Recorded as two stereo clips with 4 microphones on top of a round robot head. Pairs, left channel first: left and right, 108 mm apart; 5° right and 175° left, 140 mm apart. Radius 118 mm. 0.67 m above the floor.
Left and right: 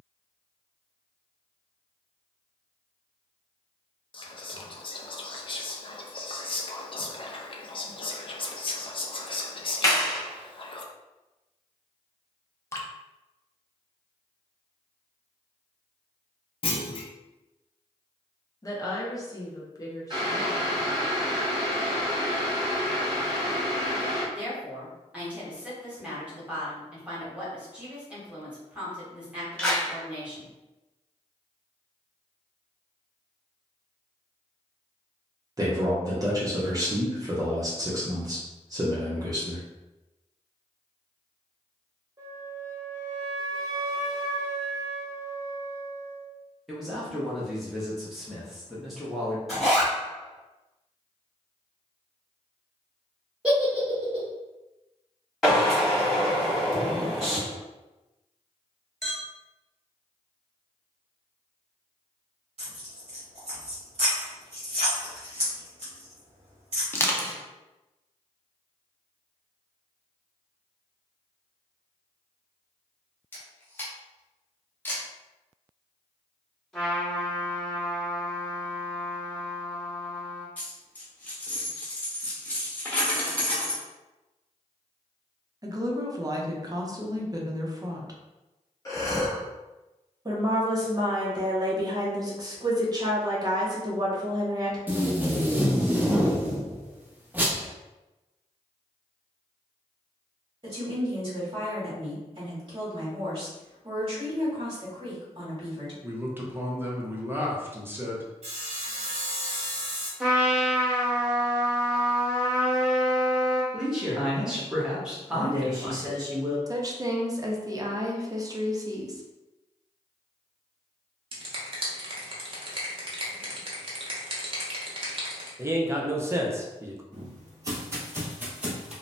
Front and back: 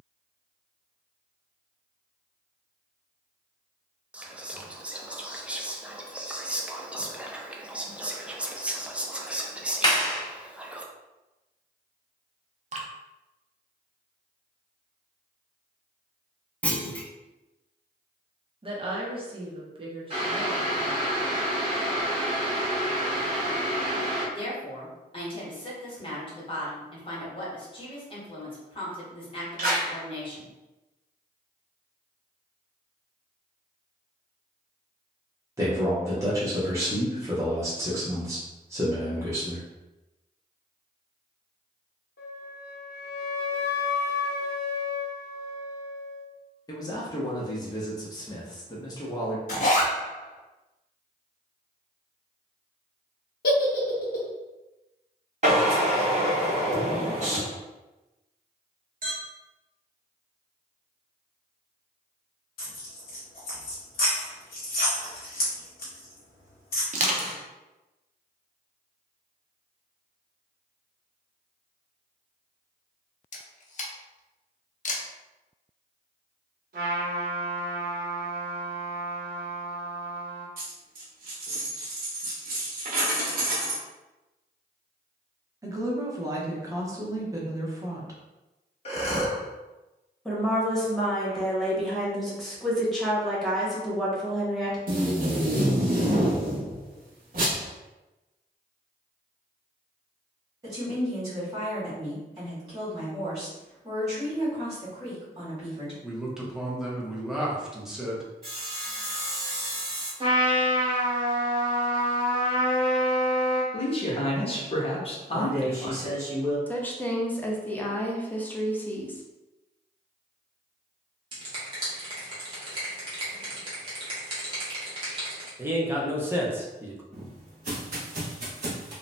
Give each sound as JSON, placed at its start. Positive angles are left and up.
{"t": 4.1, "sound": "whispering", "azimuth_deg": 95, "distance_m": 0.6}
{"t": 9.8, "sound": "a clap", "azimuth_deg": 45, "distance_m": 0.9}
{"t": 12.7, "sound": "dripping", "azimuth_deg": 150, "distance_m": 0.6}
{"t": 16.6, "sound": "a clunk", "azimuth_deg": 75, "distance_m": 0.7}
{"t": 18.6, "sound": "a woman speaking", "azimuth_deg": 140, "distance_m": 0.7}
{"t": 20.1, "sound": "boiling", "azimuth_deg": -135, "distance_m": 1.5}
{"t": 24.4, "sound": "a woman speaking", "azimuth_deg": -20, "distance_m": 1.2}
{"t": 29.6, "sound": "a clap", "azimuth_deg": 170, "distance_m": 1.6}
{"t": 35.6, "sound": "a man speaking", "azimuth_deg": -130, "distance_m": 0.7}
{"t": 42.2, "sound": "a flute", "azimuth_deg": -20, "distance_m": 0.6}
{"t": 46.7, "sound": "a man speaking", "azimuth_deg": 0, "distance_m": 0.7}
{"t": 49.5, "sound": "a zipper", "azimuth_deg": 0, "distance_m": 0.5}
{"t": 53.4, "sound": "a giggle", "azimuth_deg": -10, "distance_m": 0.6}
{"t": 55.4, "sound": "a drill", "azimuth_deg": 175, "distance_m": 1.8}
{"t": 59.0, "sound": "a clink", "azimuth_deg": 175, "distance_m": 1.5}
{"t": 62.6, "sound": "tearing paper", "azimuth_deg": -35, "distance_m": 0.7}
{"t": 66.9, "sound": "crushing", "azimuth_deg": 155, "distance_m": 0.7}
{"t": 73.3, "sound": "a camera shutter", "azimuth_deg": 15, "distance_m": 0.6}
{"t": 76.7, "sound": "a trumpet", "azimuth_deg": 175, "distance_m": 1.1}
{"t": 80.6, "sound": "a dropped coin", "azimuth_deg": 165, "distance_m": 1.0}
{"t": 85.6, "sound": "a woman speaking", "azimuth_deg": -130, "distance_m": 0.7}
{"t": 88.8, "sound": "breathing", "azimuth_deg": 35, "distance_m": 1.0}
{"t": 90.2, "sound": "a woman speaking", "azimuth_deg": -90, "distance_m": 1.0}
{"t": 94.9, "sound": "tape being pulled", "azimuth_deg": -165, "distance_m": 0.9}
{"t": 100.6, "sound": "a woman speaking", "azimuth_deg": -125, "distance_m": 1.4}
{"t": 106.0, "sound": "a man speaking", "azimuth_deg": -105, "distance_m": 0.7}
{"t": 108.4, "sound": "sawing", "azimuth_deg": -110, "distance_m": 1.0}
{"t": 110.2, "sound": "a trumpet", "azimuth_deg": -170, "distance_m": 1.1}
{"t": 113.7, "sound": "a man speaking", "azimuth_deg": -10, "distance_m": 0.9}
{"t": 115.3, "sound": "a man speaking", "azimuth_deg": -125, "distance_m": 1.0}
{"t": 116.7, "sound": "a woman speaking", "azimuth_deg": -75, "distance_m": 0.6}
{"t": 121.3, "sound": "a finger snap", "azimuth_deg": -130, "distance_m": 0.9}
{"t": 125.6, "sound": "a man speaking", "azimuth_deg": -130, "distance_m": 0.7}
{"t": 127.1, "sound": "footsteps", "azimuth_deg": -130, "distance_m": 1.1}